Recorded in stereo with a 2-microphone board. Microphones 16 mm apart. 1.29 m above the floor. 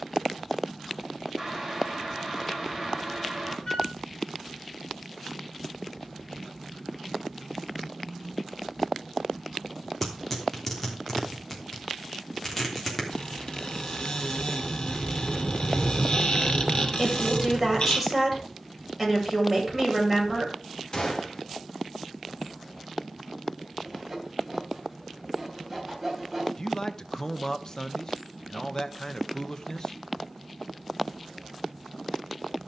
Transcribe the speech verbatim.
If you'll do that, she said, and if you'll make me remember. You like to comb up Sundays and all that kind of foolishness?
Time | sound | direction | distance
1.4 | boiling | 20° right (ahead or behind) | 4 m
3.7 | a flute | 45° left (ahead or behind) | 2.5 m
10.0 | tearing paper | 10° left (ahead or behind) | 3 m
13.1 | a squeak | 55° left (ahead or behind) | 2.5 m
17.0 | a woman speaking | 5° right (ahead or behind) | 6 m
20.9 | a gunshot | 35° left (ahead or behind) | 2.5 m
23.9 | sawing | 10° right (ahead or behind) | 3 m
26.6 | a man speaking | 35° left (ahead or behind) | 0.8 m